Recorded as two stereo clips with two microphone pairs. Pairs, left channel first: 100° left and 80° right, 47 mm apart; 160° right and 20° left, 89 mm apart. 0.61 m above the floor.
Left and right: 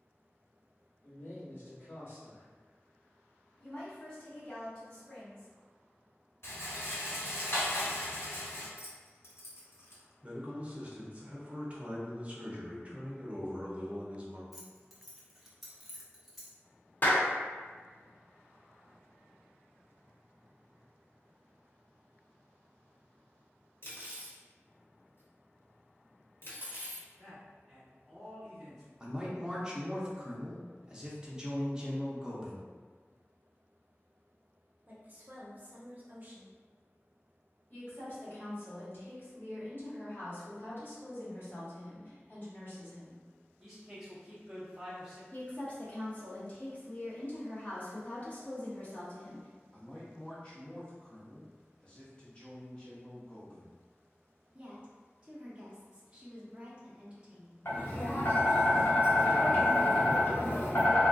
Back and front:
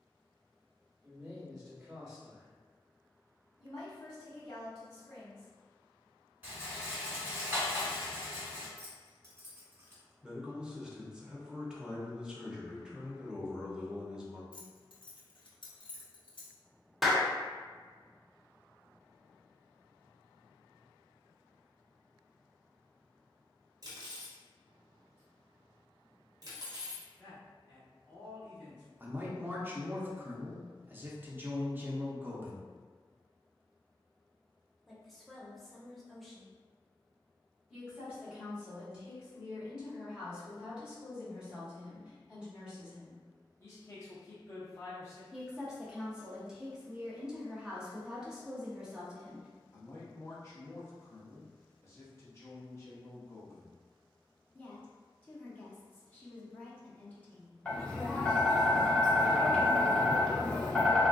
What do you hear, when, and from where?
1.0 s a man speaking: 90° left, 1.4 m
3.6 s a woman speaking: 160° left, 1.4 m
6.4 s a rattle: 90° left, 1.6 m
8.8 s keys jangling: 85° left, 1.5 m
10.2 s a man speaking: 50° right, 0.7 m
14.5 s keys jangling: 165° right, 0.7 m
17.0 s a clap: 110° left, 0.6 m
23.8 s cutlery clinking: 65° left, 1.1 m
27.2 s a man speaking: 175° right, 1.3 m
29.0 s a man speaking: 20° right, 0.6 m
34.9 s a woman speaking: 70° right, 0.7 m
37.7 s a woman speaking: 100° left, 1.6 m
43.6 s a man speaking: 145° right, 0.6 m
45.3 s a woman speaking: 100° left, 0.9 m
49.7 s a man speaking: 160° left, 1.0 m
54.5 s a woman speaking: 115° right, 0.6 m
57.6 s tapping: 125° left, 0.7 m